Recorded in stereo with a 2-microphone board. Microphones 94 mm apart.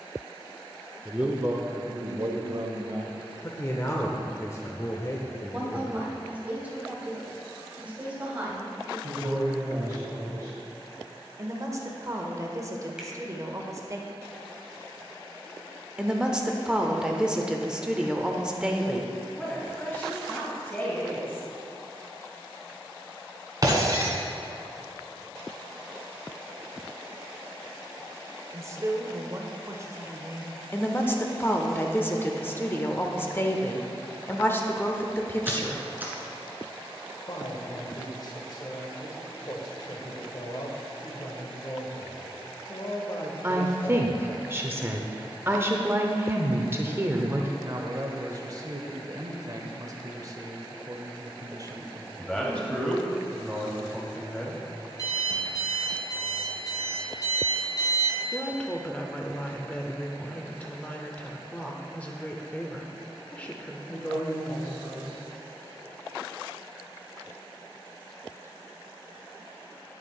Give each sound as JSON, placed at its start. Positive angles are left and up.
{"t": 1.1, "sound": "a man speaking", "side_deg": -5, "distance_m": 0.8}
{"t": 3.4, "sound": "a man speaking", "side_deg": 30, "distance_m": 0.8}
{"t": 5.5, "sound": "a woman speaking", "side_deg": -15, "distance_m": 2.5}
{"t": 9.0, "sound": "a man speaking", "side_deg": -30, "distance_m": 2.5}
{"t": 11.4, "sound": "a woman speaking", "side_deg": -35, "distance_m": 1.2}
{"t": 13.0, "sound": "a finger snap", "side_deg": -5, "distance_m": 2.0}
{"t": 16.0, "sound": "a woman speaking", "side_deg": -10, "distance_m": 0.8}
{"t": 19.4, "sound": "a woman speaking", "side_deg": 20, "distance_m": 2.5}
{"t": 23.6, "sound": "breaking glass", "side_deg": -35, "distance_m": 1.6}
{"t": 28.5, "sound": "a man speaking", "side_deg": -30, "distance_m": 0.9}
{"t": 30.7, "sound": "a woman speaking", "side_deg": 25, "distance_m": 0.8}
{"t": 35.5, "sound": "a squeak", "side_deg": -20, "distance_m": 1.7}
{"t": 37.3, "sound": "a man speaking", "side_deg": 45, "distance_m": 1.5}
{"t": 43.4, "sound": "a woman speaking", "side_deg": -25, "distance_m": 0.8}
{"t": 47.6, "sound": "a man speaking", "side_deg": -40, "distance_m": 1.1}
{"t": 52.2, "sound": "a man speaking", "side_deg": 10, "distance_m": 2.0}
{"t": 55.0, "sound": "an alarm clock", "side_deg": 40, "distance_m": 2.0}
{"t": 58.3, "sound": "a woman speaking", "side_deg": 15, "distance_m": 0.8}
{"t": 63.9, "sound": "a man speaking", "side_deg": 35, "distance_m": 2.5}